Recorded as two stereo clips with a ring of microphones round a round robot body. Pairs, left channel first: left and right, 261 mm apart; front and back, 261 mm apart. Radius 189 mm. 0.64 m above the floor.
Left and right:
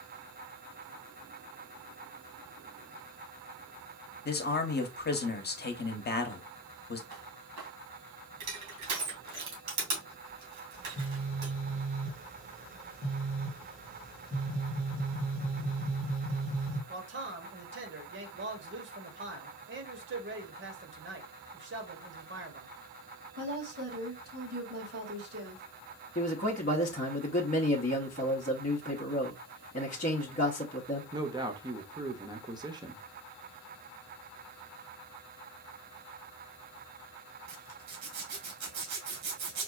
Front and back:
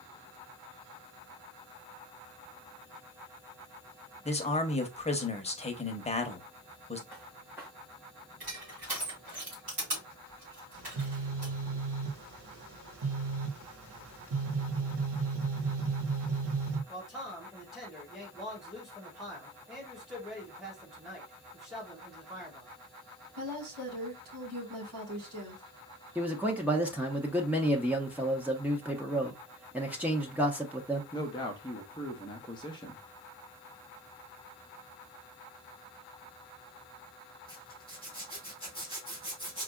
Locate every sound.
4.2 s a man speaking: 55° left, 1.0 m
7.1 s footsteps: 100° right, 1.5 m
8.4 s crushing: 110° right, 2 m
10.7 s a phone buzzing: 150° left, 1.1 m
16.9 s a man speaking: 90° right, 1.1 m
23.4 s a woman speaking: 150° right, 2.5 m
26.1 s a man speaking: 100° left, 0.8 m
31.1 s a man speaking: 40° right, 0.9 m
37.5 s a zipper: 100° right, 1.4 m